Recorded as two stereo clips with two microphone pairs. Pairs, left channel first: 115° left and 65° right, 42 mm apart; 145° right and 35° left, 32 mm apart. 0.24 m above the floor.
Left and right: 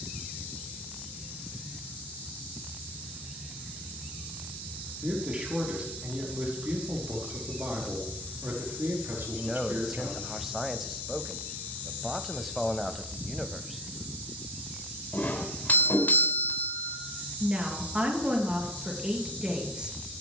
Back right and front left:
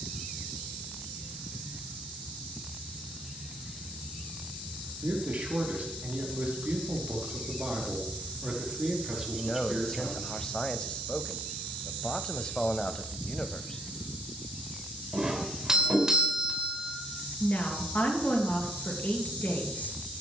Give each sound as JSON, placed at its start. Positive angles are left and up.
{"t": 5.0, "sound": "a man speaking", "azimuth_deg": 0, "distance_m": 4.5}
{"t": 9.3, "sound": "a man speaking", "azimuth_deg": -140, "distance_m": 1.0}
{"t": 15.1, "sound": "a doorbell", "azimuth_deg": 100, "distance_m": 3.0}
{"t": 17.4, "sound": "a woman speaking", "azimuth_deg": -130, "distance_m": 4.0}